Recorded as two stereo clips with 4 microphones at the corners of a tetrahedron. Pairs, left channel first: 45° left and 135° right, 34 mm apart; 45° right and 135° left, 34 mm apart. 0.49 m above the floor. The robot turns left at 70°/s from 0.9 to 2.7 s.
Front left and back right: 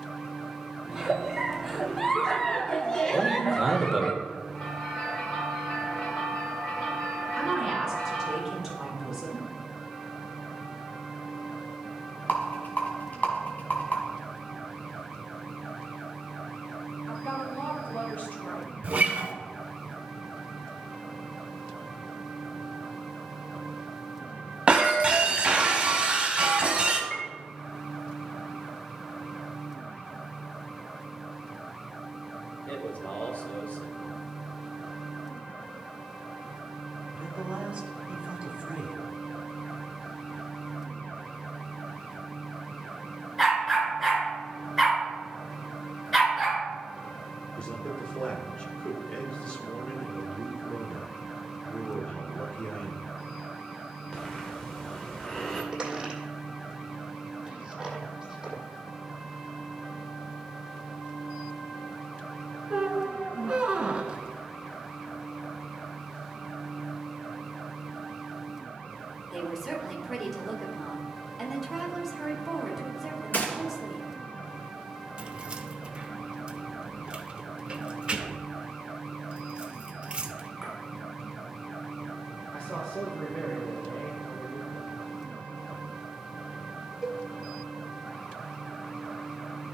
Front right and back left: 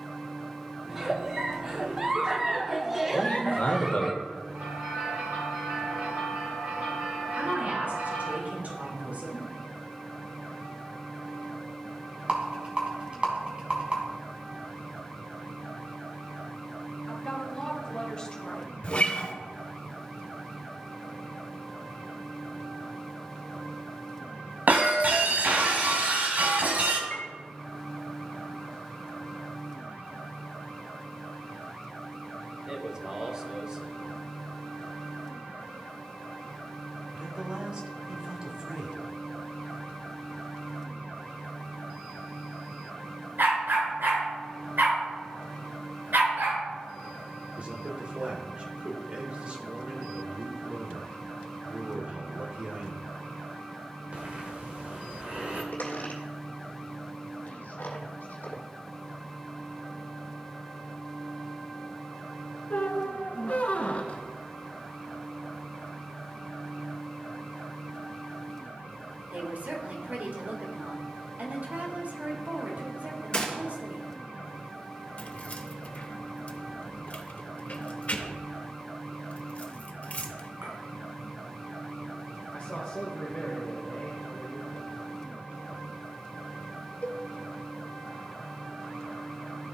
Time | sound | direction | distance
0.9 | a giggle | 160° right | 0.8 m
3.1 | a man speaking | 60° right | 1.2 m
4.5 | a bell | 105° left | 2.5 m
7.3 | a woman speaking | 130° left | 2 m
12.3 | a rattle | 75° left | 1.6 m
17.1 | a woman speaking | 20° left | 2.0 m
18.8 | a guitar | 95° right | 1.1 m
24.7 | breaking glass | 165° left | 1.3 m
27.1 | a piano | 15° right | 1.0 m
32.7 | a man speaking | 70° left | 1.2 m
37.1 | a man speaking | 175° right | 1.3 m
43.4 | a dog barking | 130° left | 2.5 m
47.6 | a man speaking | 90° left | 1.6 m
54.1 | breathing | 110° left | 1.9 m
55.7 | a squeak | 70° right | 1.7 m
62.7 | a squeak | 80° right | 0.7 m
69.3 | a woman speaking | 130° left | 1.6 m
73.3 | a gunshot | 20° left | 2.5 m
75.2 | keys jangling | 85° right | 0.7 m
80.6 | a clink | 135° left | 4 m
82.5 | a man speaking | 5° left | 1.4 m
87.0 | a cowbell | 60° right | 0.6 m